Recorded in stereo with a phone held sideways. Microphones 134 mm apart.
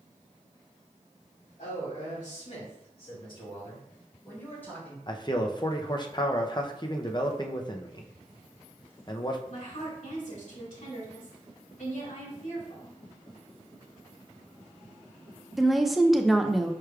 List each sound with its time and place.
1.6 s a man speaking: 75° left (ahead or behind), 2.5 m; by 5.0 s 10° left (ahead or behind), 3.5 m
5.1 s a man speaking: 35° left (ahead or behind), 0.5 m
9.5 s a woman speaking: 70° left (ahead or behind), 2 m
15.6 s a woman speaking: centre (ahead or behind), 0.5 m